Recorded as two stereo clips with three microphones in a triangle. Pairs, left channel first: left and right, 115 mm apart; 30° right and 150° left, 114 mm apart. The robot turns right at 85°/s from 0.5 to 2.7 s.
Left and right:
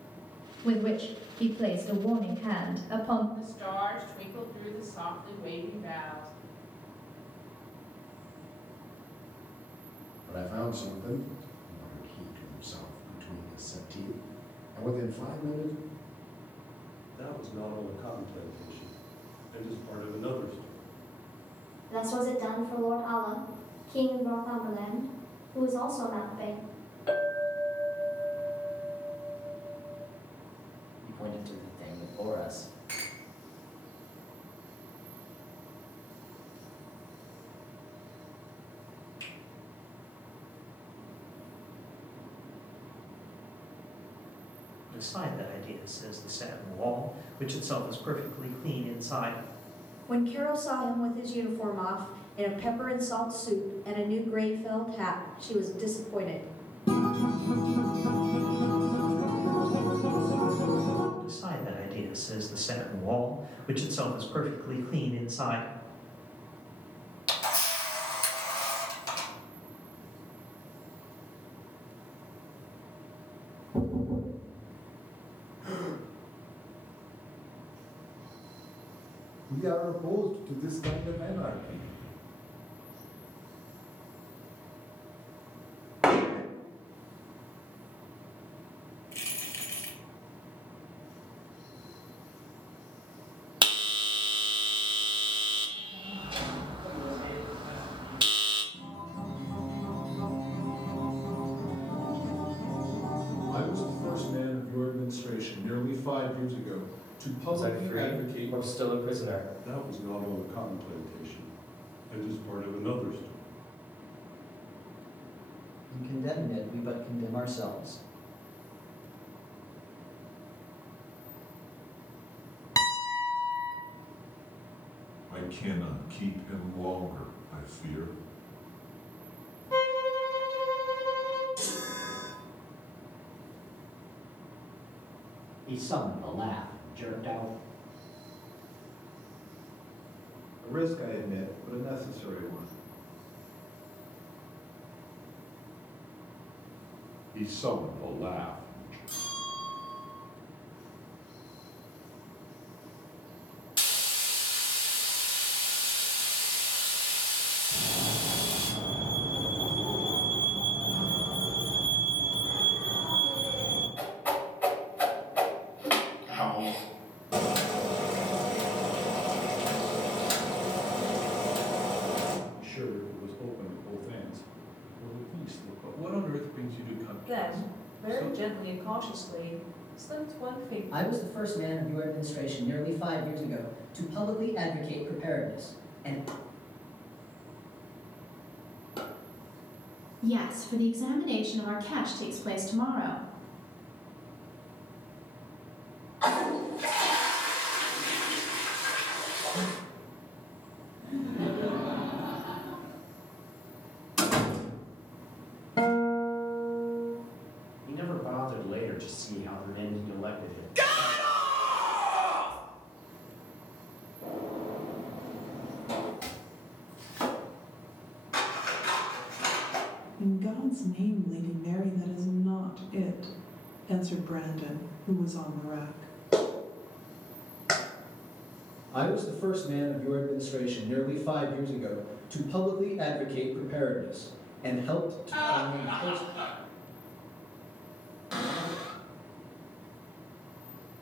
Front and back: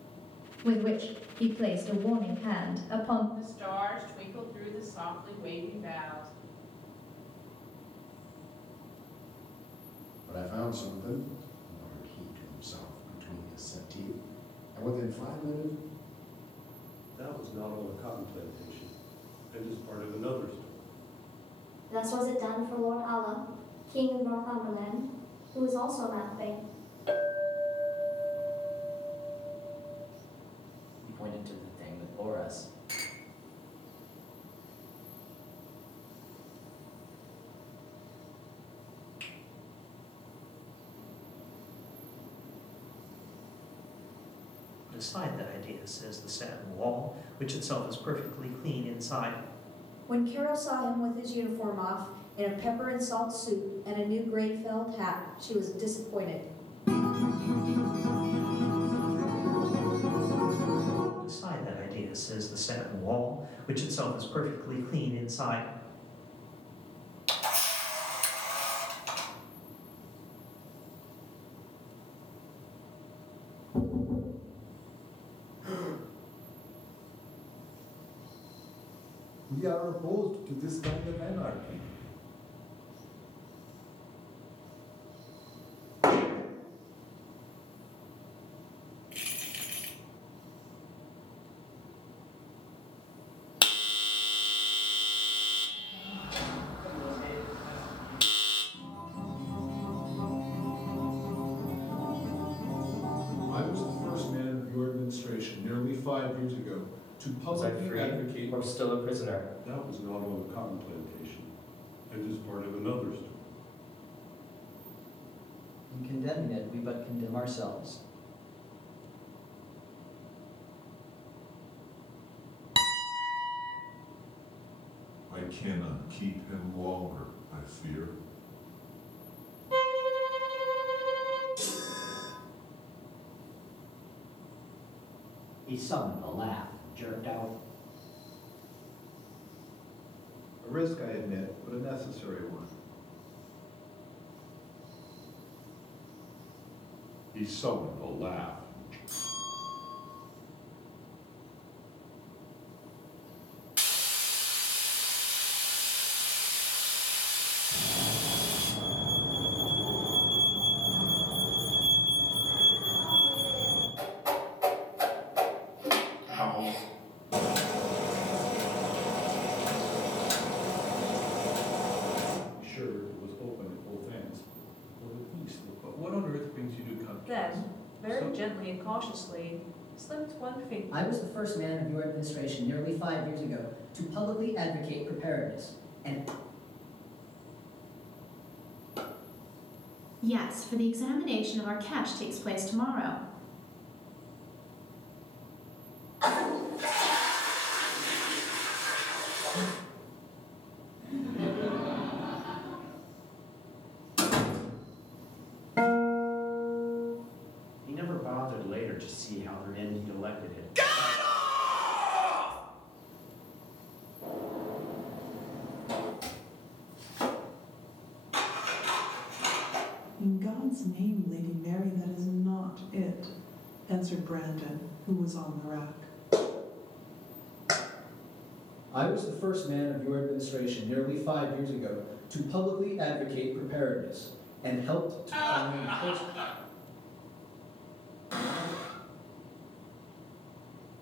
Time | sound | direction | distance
0.6 | a woman speaking | 140° left | 0.9 m
3.3 | a woman speaking | 85° left | 1.5 m
10.3 | a man speaking | 30° right | 1.5 m
17.1 | a man speaking | 90° left | 1.1 m
21.9 | a woman speaking | 135° left | 1.1 m
27.1 | a clink | 135° left | 1.7 m
31.1 | a man speaking | 115° left | 1.5 m
32.9 | a clink | 160° left | 0.9 m
39.2 | a finger snap | 40° left | 1.9 m
44.9 | a man speaking | 120° right | 0.9 m
50.1 | a woman speaking | 160° left | 1.0 m
56.9 | a guitar | 50° left | 1.4 m
61.2 | a man speaking | 25° right | 1.1 m
67.3 | a camera shutter | 140° left | 1.9 m
73.7 | knocking | 35° right | 1.6 m
75.6 | a gasp | 140° left | 1.4 m
79.5 | a man speaking | 135° right | 0.9 m
80.8 | an explosion | 55° left | 1.6 m
86.0 | hammering | 170° right | 0.7 m
89.1 | keys jangling | 90° left | 0.6 m
93.6 | a bell | 60° right | 0.5 m
98.7 | a guitar | 35° left | 1.4 m
103.5 | a man speaking | 30° left | 1.9 m
107.5 | a man speaking | 85° right | 1.2 m
109.6 | a man speaking | 20° left | 1.3 m
115.9 | a man speaking | 45° left | 1.0 m
122.8 | a piano | 135° left | 0.7 m
125.3 | a man speaking | 150° left | 2.0 m
129.7 | a violin | 140° left | 0.6 m
131.6 | a chime | 25° left | 1.3 m
135.7 | a man speaking | 50° right | 1.5 m
140.6 | a man speaking | 105° right | 0.9 m
147.3 | a man speaking | 110° right | 1.0 m
149.1 | a bell | 100° left | 1.1 m
153.8 | frying | 80° left | 1.1 m
157.7 | a fire alarm | 145° left | 2.0 m
164.0 | a whoosh | 150° left | 0.7 m
167.3 | boiling | straight ahead | 1.7 m
172.5 | a man speaking | 15° right | 1.4 m
175.8 | a man speaking | 135° right | 0.9 m
177.3 | a woman speaking | 110° right | 1.0 m
180.9 | a man speaking | 15° left | 1.8 m
186.3 | chopping | 125° left | 1.2 m
190.2 | a woman speaking | 115° right | 1.2 m
196.2 | a toilet flushing | 130° left | 1.4 m
201.0 | laughter | 100° right | 1.7 m
204.2 | a door slam | straight ahead | 1.7 m
205.8 | a guitar | 90° left | 0.9 m
207.9 | a man speaking | 80° left | 1.2 m
210.8 | a shout | 125° right | 1.1 m
214.2 | a gunshot | 110° left | 1.3 m
216.2 | chopping | 15° left | 1.5 m
218.3 | scissors | 145° left | 1.3 m
220.2 | a woman speaking | 90° left | 1.9 m
226.3 | a clap | 170° left | 0.9 m
228.9 | a man speaking | 155° left | 1.2 m
235.3 | laughter | 60° left | 1.3 m
238.3 | a cupboard door | 15° right | 0.8 m